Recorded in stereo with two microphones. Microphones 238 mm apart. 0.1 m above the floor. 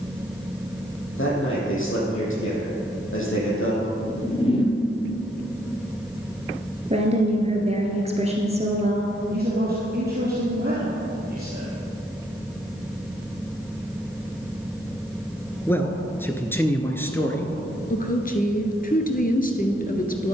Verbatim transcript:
That night they slept near together, as they had done before. Brandon knew her bearing expression so well. He's the most interesting man, he said. Well, to continue my story. Okochi, true to the instinct of its blood,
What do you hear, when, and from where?
1.2 s a man speaking: 55° left (ahead or behind), 4.5 m
4.0 s a whoosh: 25° left (ahead or behind), 2 m
6.9 s a woman speaking: 25° right (ahead or behind), 1.5 m
9.3 s a man speaking: 40° right (ahead or behind), 3 m
15.7 s a man speaking: 10° left (ahead or behind), 1.2 m
17.9 s a woman speaking: 35° left (ahead or behind), 1.4 m